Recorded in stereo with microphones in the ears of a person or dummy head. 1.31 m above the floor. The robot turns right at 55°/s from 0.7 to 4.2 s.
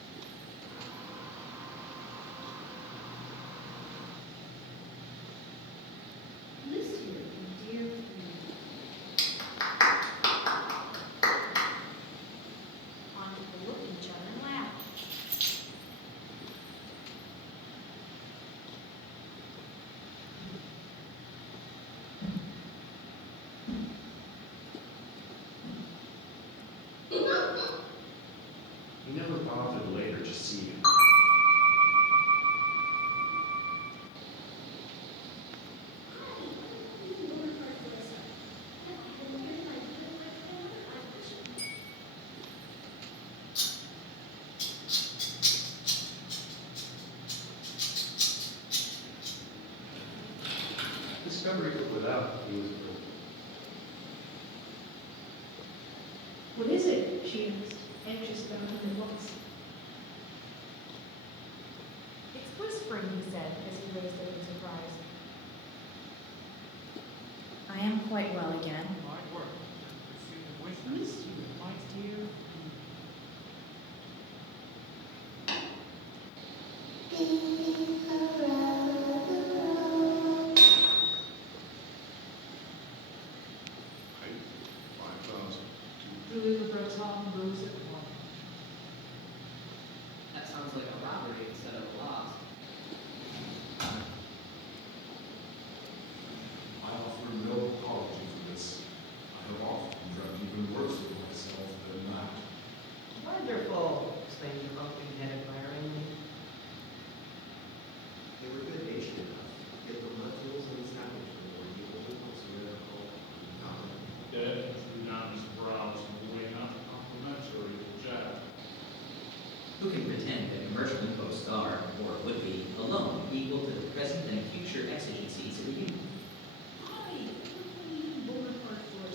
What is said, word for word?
He never bothered later to see you. Discovery took without he was good. What is it? She asked, anxious about him at once. It's whispering, he said, as he raised it in surprise. I am quite well again. Hard work. Miss you, my dear. That sounds like a robbery instead of a loss. I offer no apology for this. I have often dreamt even worse of myself than that. Wonderful, exclaimed your uncle head admiringly. They were good natured enough, yet the lentils and savage were the only ones who were called uncommon. Dead drew down his brows in a way not complimentary to Jack. Who can pretend that commercial imposts are, or would be, alone equal to the present and future exigencies of the Union?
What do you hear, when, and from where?
6.6 s a woman speaking: 10° right (ahead or behind), 1.7 m
9.2 s a clap: 15° left (ahead or behind), 1.0 m
13.1 s a woman speaking: 25° left (ahead or behind), 0.5 m
14.8 s keys jangling: 15° right (ahead or behind), 1.0 m
20.4 s a whoosh: 75° left (ahead or behind), 1.6 m
27.1 s a giggle: 45° left (ahead or behind), 1.5 m
29.1 s a man speaking: 35° left (ahead or behind), 0.5 m
30.8 s a bell: 50° left (ahead or behind), 1.0 m
36.1 s a woman speaking: 80° left, 1.3 m
41.6 s a bell: 45° left (ahead or behind), 1.7 m
43.5 s scissors: 60° left (ahead or behind), 1.7 m
49.8 s typing on a keyboard: 60° right (ahead or behind), 1.1 m
51.2 s a man speaking: 80° left, 1.1 m
56.5 s a woman speaking: 25° left (ahead or behind), 1.1 m
62.3 s a woman speaking: 5° left (ahead or behind), 0.5 m
67.7 s a woman speaking: 10° left (ahead or behind), 0.5 m
69.0 s a man speaking: 10° right (ahead or behind), 0.6 m
70.8 s a woman speaking: 70° right (ahead or behind), 0.6 m
75.5 s tapping: 65° left (ahead or behind), 1.2 m
77.1 s singing: 80° right, 0.8 m
80.6 s hammering: 50° right (ahead or behind), 0.7 m
84.1 s a man speaking: 65° right (ahead or behind), 0.6 m
86.3 s a woman speaking: 40° left (ahead or behind), 1.6 m
90.3 s a man speaking: 30° right (ahead or behind), 0.8 m
93.2 s a drawer: 45° right (ahead or behind), 1.4 m
96.8 s a man speaking: 70° left (ahead or behind), 1.4 m
103.1 s a man speaking: 65° left (ahead or behind), 1.7 m
108.4 s a man speaking: 70° left (ahead or behind), 1.7 m
114.3 s a man speaking: 65° left (ahead or behind), 1.8 m
119.8 s a man speaking: 70° left (ahead or behind), 1.7 m
126.8 s a woman speaking: 25° left (ahead or behind), 0.6 m